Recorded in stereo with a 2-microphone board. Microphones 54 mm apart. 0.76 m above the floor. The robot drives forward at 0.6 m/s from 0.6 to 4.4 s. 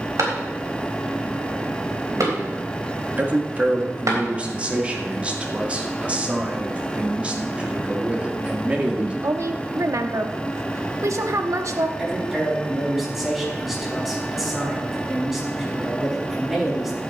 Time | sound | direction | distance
0.2 | a clap | 60° right (ahead or behind) | 4 m
3.2 | a man speaking | 30° right (ahead or behind) | 1.4 m
9.2 | a woman speaking | 65° right (ahead or behind) | 1.0 m
12.0 | a man speaking | 10° right (ahead or behind) | 4.5 m